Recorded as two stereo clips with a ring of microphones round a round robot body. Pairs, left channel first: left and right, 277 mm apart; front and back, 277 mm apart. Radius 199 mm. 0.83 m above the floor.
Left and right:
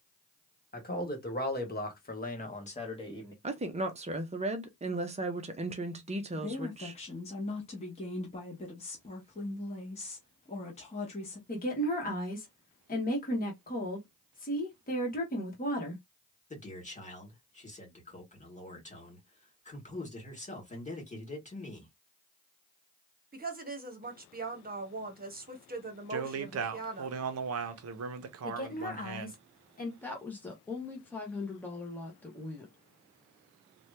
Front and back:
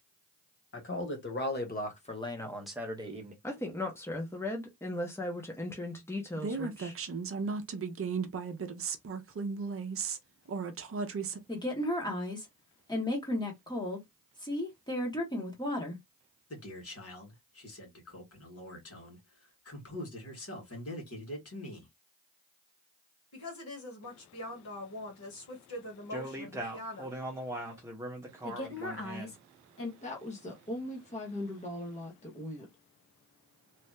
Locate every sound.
0.7 s a man speaking: 35° left, 1.7 m; by 3.3 s 155° left, 1.0 m
3.4 s a woman speaking: 70° right, 0.5 m
6.4 s a woman speaking: 155° left, 0.6 m
11.5 s a woman speaking: 65° left, 1.1 m
16.5 s a man speaking: 25° left, 2 m
23.3 s a woman speaking: 35° right, 1.3 m
26.1 s a man speaking: 100° right, 0.6 m
28.4 s a woman speaking: 35° left, 1.6 m
30.0 s a woman speaking: 15° left, 0.9 m